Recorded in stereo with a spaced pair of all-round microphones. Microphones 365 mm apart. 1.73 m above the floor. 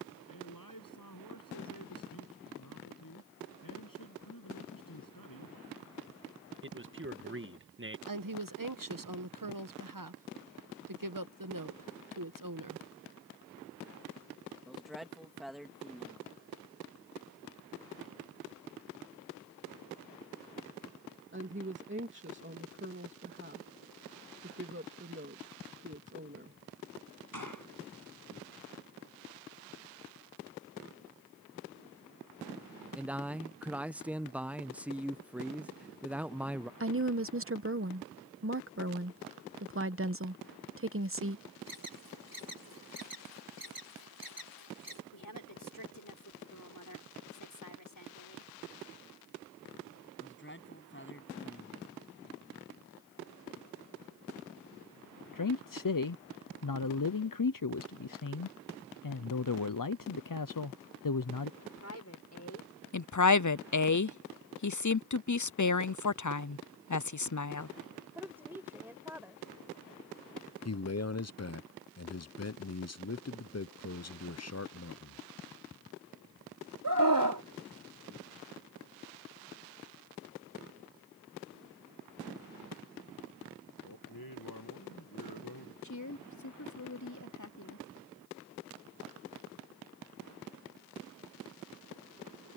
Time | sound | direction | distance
0.3 | a man speaking | 65° left (ahead or behind) | ?
6.6 | a man speaking | 35° right (ahead or behind) | ?
8.1 | a woman speaking | 60° right (ahead or behind) | ?
14.7 | a man speaking | centre (ahead or behind) | ?
21.3 | a woman speaking | 30° right (ahead or behind) | ?
27.3 | a gunshot | 60° left (ahead or behind) | ?
33.0 | a man speaking | 5° right (ahead or behind) | ?
36.8 | a woman speaking | 35° right (ahead or behind) | ?
41.7 | an alarm | 75° right (ahead or behind) | ?
45.1 | a woman speaking | 60° left (ahead or behind) | ?
50.2 | a man speaking | 30° left (ahead or behind) | ?
55.3 | a man speaking | 60° left (ahead or behind) | ?
61.6 | a woman speaking | 45° left (ahead or behind) | ?
62.9 | a woman speaking | 55° left (ahead or behind) | ?
68.2 | a woman speaking | 5° right (ahead or behind) | ?
70.7 | a man speaking | 45° left (ahead or behind) | ?
76.8 | a scream | 65° right (ahead or behind) | ?
83.8 | a man speaking | 65° left (ahead or behind) | ?
85.8 | a woman speaking | 50° left (ahead or behind) | ?